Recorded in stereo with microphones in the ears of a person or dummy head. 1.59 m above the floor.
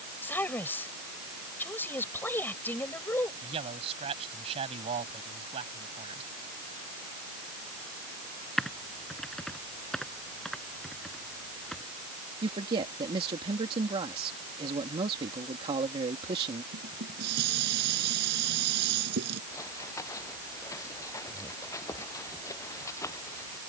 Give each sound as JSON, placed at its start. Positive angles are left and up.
{"t": 0.2, "sound": "a woman speaking", "side_deg": 10}
{"t": 3.4, "sound": "a man speaking", "side_deg": -30}
{"t": 8.6, "sound": "typing on a keyboard", "side_deg": 5}
{"t": 12.4, "sound": "a man speaking", "side_deg": -30}
{"t": 16.7, "sound": "dishes clattering", "side_deg": -60}
{"t": 19.5, "sound": "running footsteps", "side_deg": 20}